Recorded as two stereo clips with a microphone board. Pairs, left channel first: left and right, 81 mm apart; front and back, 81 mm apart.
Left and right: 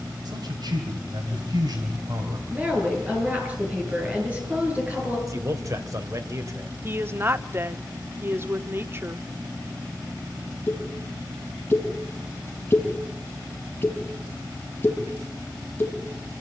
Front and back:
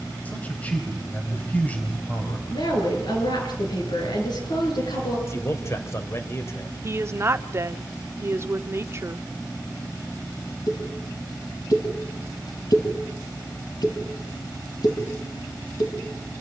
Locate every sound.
0.2 s a man speaking: 70° right, 3 m
2.5 s a woman speaking: 20° right, 8.5 m
5.3 s a man speaking: 50° right, 2.5 m
6.8 s a woman speaking: 135° right, 1.0 m
10.7 s a pop: 25° left, 4 m